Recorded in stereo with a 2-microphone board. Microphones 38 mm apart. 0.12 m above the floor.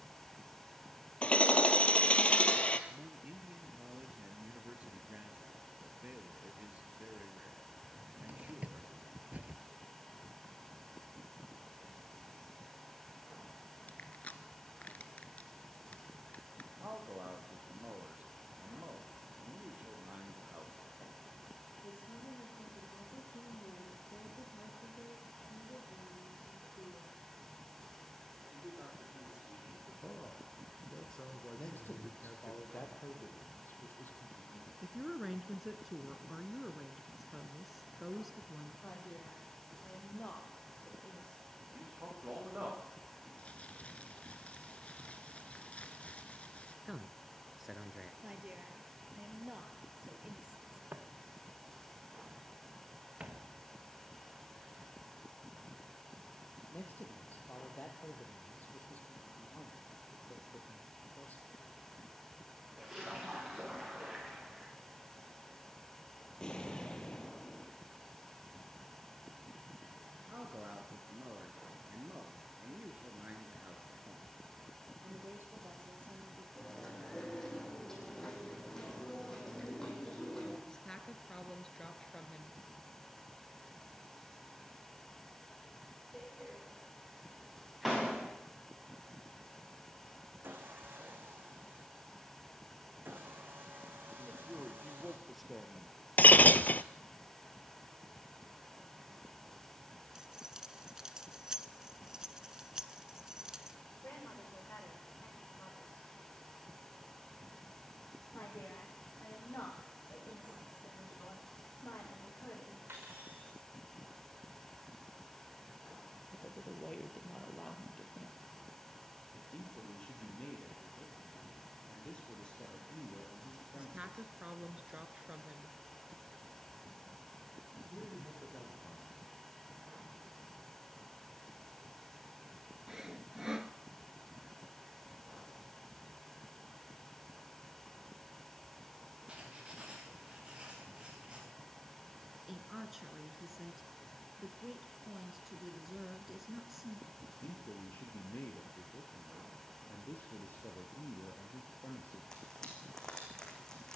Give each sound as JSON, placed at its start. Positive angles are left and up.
{"t": 1.2, "sound": "hammering", "side_deg": 35, "distance_m": 1.4}
{"t": 2.9, "sound": "a man speaking", "side_deg": -35, "distance_m": 1.6}
{"t": 7.8, "sound": "a cupboard door", "side_deg": -45, "distance_m": 1.0}
{"t": 13.9, "sound": "crushing", "side_deg": 40, "distance_m": 1.2}
{"t": 16.8, "sound": "a man speaking", "side_deg": -45, "distance_m": 3.5}
{"t": 21.8, "sound": "a woman speaking", "side_deg": 70, "distance_m": 5.5}
{"t": 28.5, "sound": "a man speaking", "side_deg": -25, "distance_m": 6.5}
{"t": 30.0, "sound": "a man speaking", "side_deg": 15, "distance_m": 1.6}
{"t": 31.6, "sound": "a man speaking", "side_deg": 55, "distance_m": 4.0}
{"t": 34.8, "sound": "a woman speaking", "side_deg": -5, "distance_m": 1.2}
{"t": 38.8, "sound": "a woman speaking", "side_deg": 35, "distance_m": 5.0}
{"t": 41.7, "sound": "a man speaking", "side_deg": -35, "distance_m": 10.0}
{"t": 43.4, "sound": "crumpling", "side_deg": 35, "distance_m": 1.9}
{"t": 46.9, "sound": "a man speaking", "side_deg": -10, "distance_m": 1.2}
{"t": 48.2, "sound": "a woman speaking", "side_deg": -25, "distance_m": 2.0}
{"t": 50.9, "sound": "footsteps", "side_deg": -60, "distance_m": 1.2}
{"t": 56.7, "sound": "a man speaking", "side_deg": 45, "distance_m": 4.0}
{"t": 62.8, "sound": "a splash", "side_deg": -15, "distance_m": 10.0}
{"t": 66.4, "sound": "an explosion", "side_deg": 25, "distance_m": 1.7}
{"t": 70.3, "sound": "a man speaking", "side_deg": -40, "distance_m": 2.0}
{"t": 75.0, "sound": "a woman speaking", "side_deg": -60, "distance_m": 4.0}
{"t": 76.5, "sound": "chewing", "side_deg": 15, "distance_m": 6.5}
{"t": 80.7, "sound": "a woman speaking", "side_deg": 15, "distance_m": 1.9}
{"t": 86.1, "sound": "a door slam", "side_deg": -5, "distance_m": 8.5}
{"t": 90.4, "sound": "sawing", "side_deg": -60, "distance_m": 2.5}
{"t": 94.2, "sound": "a man speaking", "side_deg": 0, "distance_m": 2.5}
{"t": 96.2, "sound": "breaking glass", "side_deg": 50, "distance_m": 0.7}
{"t": 100.2, "sound": "keys jangling", "side_deg": -20, "distance_m": 0.8}
{"t": 104.0, "sound": "a woman speaking", "side_deg": 55, "distance_m": 9.5}
{"t": 108.3, "sound": "a woman speaking", "side_deg": 60, "distance_m": 6.5}
{"t": 112.9, "sound": "cutlery clinking", "side_deg": -80, "distance_m": 6.0}
{"t": 116.3, "sound": "a woman speaking", "side_deg": 20, "distance_m": 2.0}
{"t": 119.3, "sound": "a man speaking", "side_deg": 25, "distance_m": 3.5}
{"t": 123.8, "sound": "a woman speaking", "side_deg": -30, "distance_m": 1.3}
{"t": 127.7, "sound": "a man speaking", "side_deg": 5, "distance_m": 7.0}
{"t": 132.9, "sound": "sawing", "side_deg": -20, "distance_m": 0.9}
{"t": 139.3, "sound": "writing", "side_deg": -25, "distance_m": 5.5}
{"t": 142.5, "sound": "a woman speaking", "side_deg": -5, "distance_m": 1.7}
{"t": 147.2, "sound": "a man speaking", "side_deg": 55, "distance_m": 2.0}
{"t": 152.3, "sound": "frying", "side_deg": 20, "distance_m": 4.0}